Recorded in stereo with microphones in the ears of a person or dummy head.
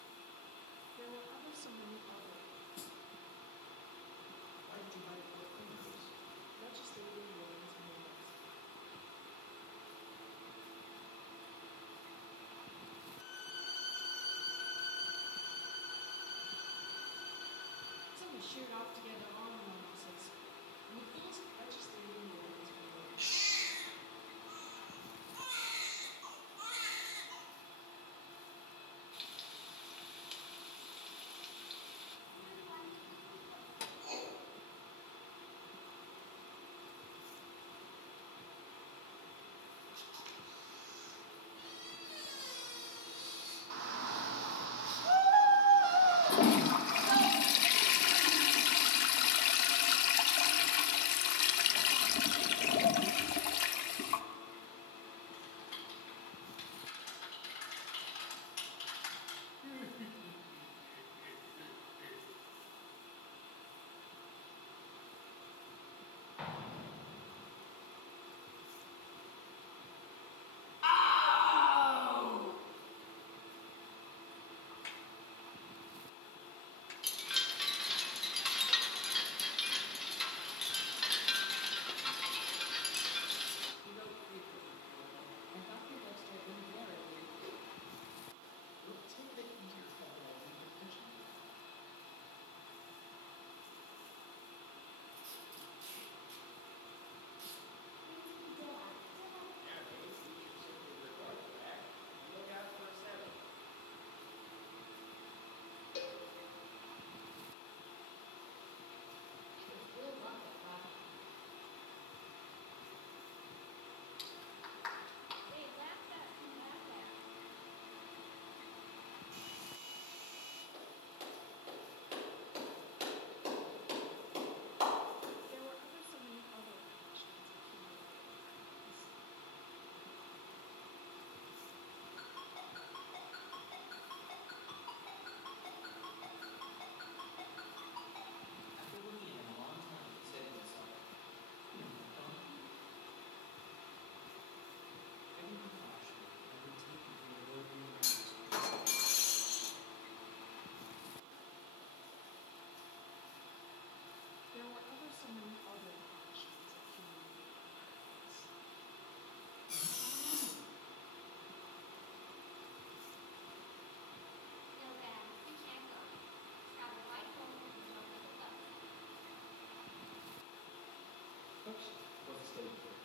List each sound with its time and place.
0.9 s a woman speaking: 10° left (ahead or behind), 1.2 m; by 2.6 s 45° right (ahead or behind), 1.7 m
2.8 s a snare drum: 50° left (ahead or behind), 0.9 m
4.7 s a man speaking: 80° left, 2 m
6.6 s a woman speaking: 35° right (ahead or behind), 0.6 m
13.2 s a violin: 50° right (ahead or behind), 4 m
18.1 s a woman speaking: 55° right (ahead or behind), 1.2 m
21.5 s a woman speaking: 55° right (ahead or behind), 1.5 m
23.2 s a baby crying: 25° right (ahead or behind), 0.9 m
29.1 s frying: 10° right (ahead or behind), 0.6 m
32.3 s a child speaking: 60° left (ahead or behind), 1.1 m
34.0 s writing: 50° right (ahead or behind), 4 m
39.9 s a camera shutter: 80° right, 1.5 m
41.6 s a squeak: 75° right (ahead or behind), 4 m
43.7 s a shout: 55° right (ahead or behind), 0.7 m
46.3 s a toilet flushing: 45° left (ahead or behind), 0.6 m
55.3 s typing on a keyboard: 50° left (ahead or behind), 2.5 m
59.6 s laughter: 15° right (ahead or behind), 1.4 m
66.4 s an explosion: 15° right (ahead or behind), 1.5 m
70.8 s a scream: 55° left (ahead or behind), 1.1 m
74.7 s a crack: 10° left (ahead or behind), 1.6 m
77.0 s a chime: 10° right (ahead or behind), 0.5 m
83.8 s a woman speaking: 5° left (ahead or behind), 1.7 m
87.4 s a whoosh: 55° right (ahead or behind), 1.6 m
88.8 s a man speaking: 60° left (ahead or behind), 2 m
95.1 s tape being pulled: 60° right (ahead or behind), 1.3 m
98.0 s a woman speaking: 50° right (ahead or behind), 1.2 m
99.6 s a man speaking: 55° right (ahead or behind), 1.4 m
106.0 s a cowbell: 60° left (ahead or behind), 1.3 m
109.6 s a woman speaking: 40° right (ahead or behind), 1.9 m
114.2 s a clap: 10° right (ahead or behind), 3 m
115.5 s a woman speaking: 35° right (ahead or behind), 0.5 m
119.3 s a hair dryer: 45° right (ahead or behind), 0.8 m
120.7 s a clap: 50° right (ahead or behind), 3.5 m
125.5 s a woman speaking: 20° right (ahead or behind), 0.8 m
132.2 s a ringtone: 25° left (ahead or behind), 1.4 m
138.8 s a man speaking: 55° left (ahead or behind), 2.5 m
145.4 s a man speaking: 80° right, 2.5 m
148.0 s a clunk: 85° left, 1.1 m
154.5 s a woman speaking: centre (ahead or behind), 0.7 m
159.7 s a zipper: 15° left (ahead or behind), 1.3 m
164.7 s a woman speaking: 55° right (ahead or behind), 2 m
171.7 s a man speaking: 15° right (ahead or behind), 1.6 m